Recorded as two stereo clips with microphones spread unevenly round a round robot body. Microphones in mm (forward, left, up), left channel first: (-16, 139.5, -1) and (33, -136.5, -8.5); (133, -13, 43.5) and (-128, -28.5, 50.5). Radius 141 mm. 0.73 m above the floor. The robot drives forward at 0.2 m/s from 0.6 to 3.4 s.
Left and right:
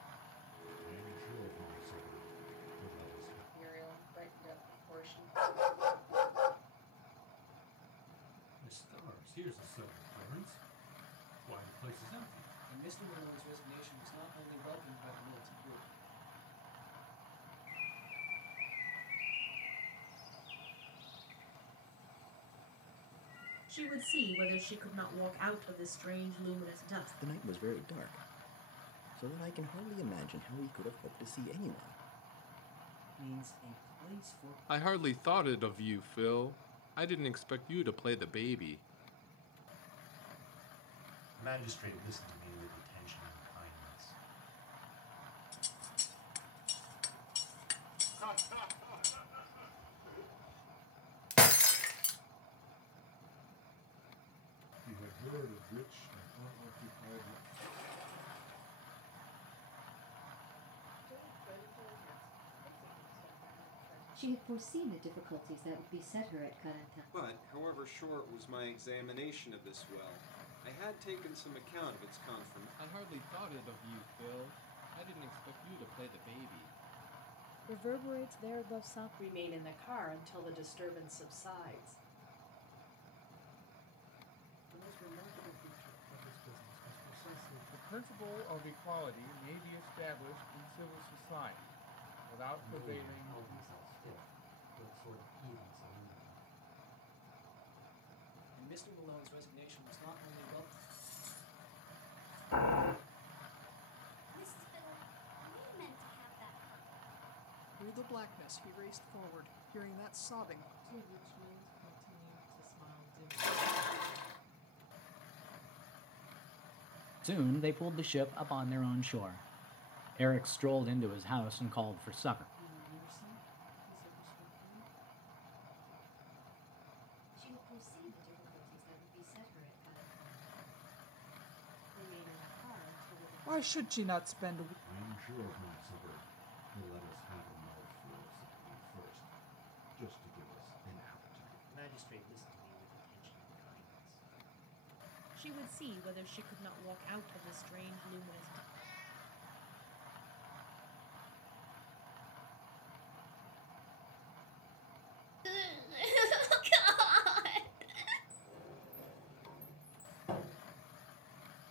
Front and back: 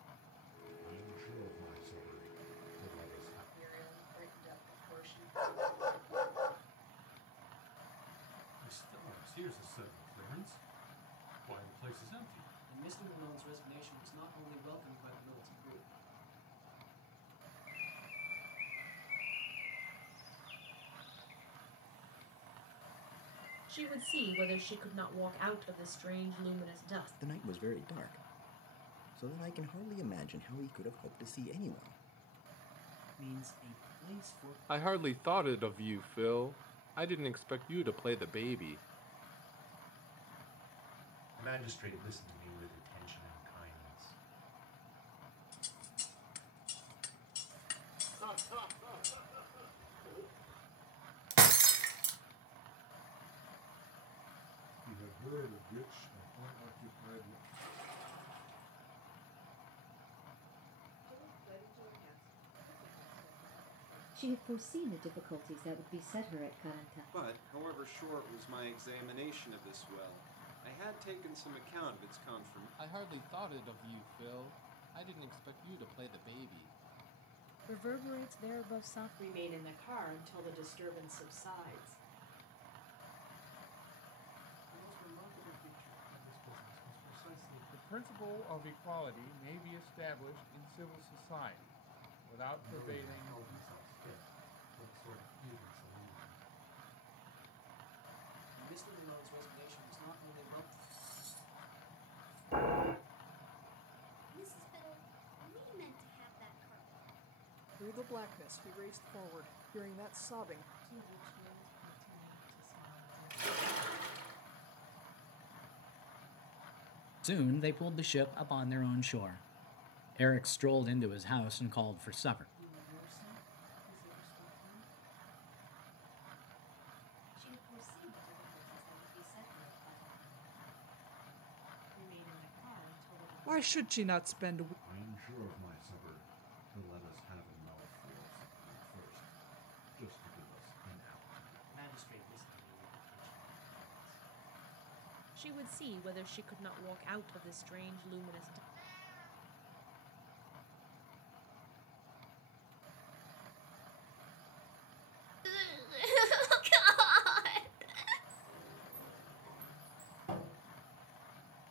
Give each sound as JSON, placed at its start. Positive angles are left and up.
{"t": 0.8, "sound": "a man speaking", "azimuth_deg": -145, "distance_m": 5.0}
{"t": 3.5, "sound": "a woman speaking", "azimuth_deg": -175, "distance_m": 5.0}
{"t": 5.3, "sound": "a dog barking", "azimuth_deg": 80, "distance_m": 1.1}
{"t": 8.6, "sound": "a man speaking", "azimuth_deg": -145, "distance_m": 6.0}
{"t": 12.7, "sound": "a man speaking", "azimuth_deg": -140, "distance_m": 5.0}
{"t": 17.7, "sound": "a bird", "azimuth_deg": 65, "distance_m": 0.8}
{"t": 23.7, "sound": "a woman speaking", "azimuth_deg": -130, "distance_m": 4.0}
{"t": 27.2, "sound": "a man speaking", "azimuth_deg": 45, "distance_m": 0.6}
{"t": 33.2, "sound": "a man speaking", "azimuth_deg": -130, "distance_m": 1.2}
{"t": 34.7, "sound": "a man speaking", "azimuth_deg": 100, "distance_m": 0.5}
{"t": 41.4, "sound": "a man speaking", "azimuth_deg": 135, "distance_m": 4.0}
{"t": 45.5, "sound": "scissors", "azimuth_deg": 55, "distance_m": 0.9}
{"t": 48.2, "sound": "laughter", "azimuth_deg": 110, "distance_m": 2.5}
{"t": 51.3, "sound": "breaking glass", "azimuth_deg": -175, "distance_m": 1.9}
{"t": 54.9, "sound": "a man speaking", "azimuth_deg": -135, "distance_m": 4.5}
{"t": 57.4, "sound": "a splash", "azimuth_deg": -170, "distance_m": 5.0}
{"t": 61.1, "sound": "a woman speaking", "azimuth_deg": -175, "distance_m": 3.0}
{"t": 64.2, "sound": "a woman speaking", "azimuth_deg": -120, "distance_m": 1.7}
{"t": 67.1, "sound": "a man speaking", "azimuth_deg": 155, "distance_m": 1.9}
{"t": 72.8, "sound": "a man speaking", "azimuth_deg": -120, "distance_m": 0.9}
{"t": 77.7, "sound": "a woman speaking", "azimuth_deg": 35, "distance_m": 0.6}
{"t": 79.2, "sound": "a woman speaking", "azimuth_deg": -170, "distance_m": 2.5}
{"t": 84.7, "sound": "a man speaking", "azimuth_deg": -145, "distance_m": 6.5}
{"t": 87.7, "sound": "a man speaking", "azimuth_deg": 45, "distance_m": 0.8}
{"t": 92.6, "sound": "a man speaking", "azimuth_deg": 170, "distance_m": 4.5}
{"t": 98.6, "sound": "a man speaking", "azimuth_deg": 150, "distance_m": 3.0}
{"t": 100.7, "sound": "cutlery clinking", "azimuth_deg": 170, "distance_m": 3.5}
{"t": 102.5, "sound": "boiling", "azimuth_deg": 125, "distance_m": 3.5}
{"t": 104.3, "sound": "a woman speaking", "azimuth_deg": 125, "distance_m": 3.0}
{"t": 107.8, "sound": "a woman speaking", "azimuth_deg": 105, "distance_m": 0.8}
{"t": 110.8, "sound": "a woman speaking", "azimuth_deg": -155, "distance_m": 6.5}
{"t": 113.3, "sound": "a splash", "azimuth_deg": 120, "distance_m": 3.0}
{"t": 117.2, "sound": "a man speaking", "azimuth_deg": 0, "distance_m": 0.5}
{"t": 122.6, "sound": "a woman speaking", "azimuth_deg": -145, "distance_m": 4.0}
{"t": 127.4, "sound": "a woman speaking", "azimuth_deg": -145, "distance_m": 5.5}
{"t": 131.9, "sound": "a woman speaking", "azimuth_deg": -160, "distance_m": 6.0}
{"t": 133.5, "sound": "a woman speaking", "azimuth_deg": -145, "distance_m": 0.5}
{"t": 134.8, "sound": "a man speaking", "azimuth_deg": -130, "distance_m": 5.5}
{"t": 141.7, "sound": "a man speaking", "azimuth_deg": 175, "distance_m": 4.5}
{"t": 145.4, "sound": "a woman speaking", "azimuth_deg": -135, "distance_m": 0.6}
{"t": 148.7, "sound": "a cat meowing", "azimuth_deg": 175, "distance_m": 4.5}
{"t": 155.4, "sound": "crying", "azimuth_deg": -145, "distance_m": 1.1}
{"t": 158.3, "sound": "a sliding door", "azimuth_deg": -175, "distance_m": 4.0}